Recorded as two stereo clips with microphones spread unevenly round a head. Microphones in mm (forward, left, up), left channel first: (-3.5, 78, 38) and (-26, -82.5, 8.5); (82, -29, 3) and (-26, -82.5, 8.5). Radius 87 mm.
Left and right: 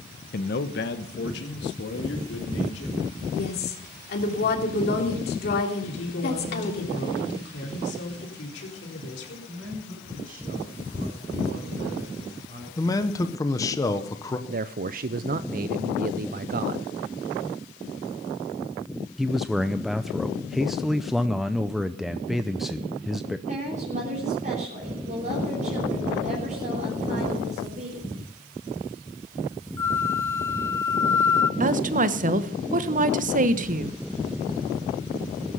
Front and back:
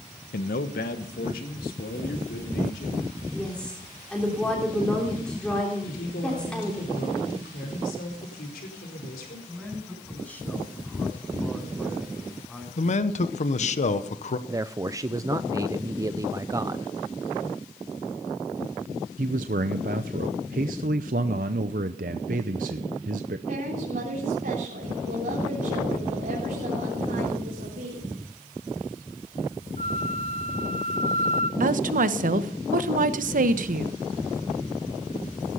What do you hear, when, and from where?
0.3 s a man speaking: 40° left, 0.9 m; by 3.2 s 55° left, 4 m
3.3 s a woman speaking: 110° left, 3 m
5.8 s a woman speaking: 50° left, 4.5 m
9.5 s a man speaking: 50° right, 9 m
12.8 s a man speaking: 5° left, 1.0 m
14.5 s a man speaking: 90° right, 0.5 m
19.2 s a man speaking: 175° left, 0.5 m
23.5 s a woman speaking: 150° right, 3.5 m
29.8 s a flute: 160° left, 0.5 m
31.6 s a woman speaking: 145° right, 1.1 m